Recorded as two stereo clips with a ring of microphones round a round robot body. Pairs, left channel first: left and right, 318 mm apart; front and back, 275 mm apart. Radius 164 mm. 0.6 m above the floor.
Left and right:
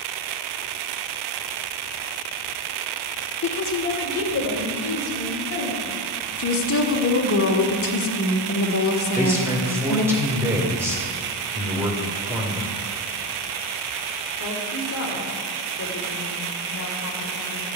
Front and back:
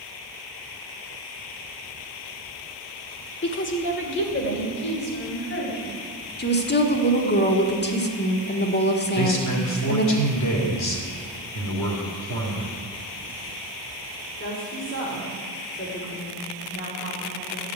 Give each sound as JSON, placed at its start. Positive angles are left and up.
{"t": 3.4, "sound": "a woman speaking", "azimuth_deg": 40, "distance_m": 1.3}
{"t": 6.4, "sound": "a woman speaking", "azimuth_deg": 50, "distance_m": 1.3}
{"t": 9.2, "sound": "a man speaking", "azimuth_deg": -10, "distance_m": 2.5}
{"t": 14.4, "sound": "a woman speaking", "azimuth_deg": 45, "distance_m": 2.0}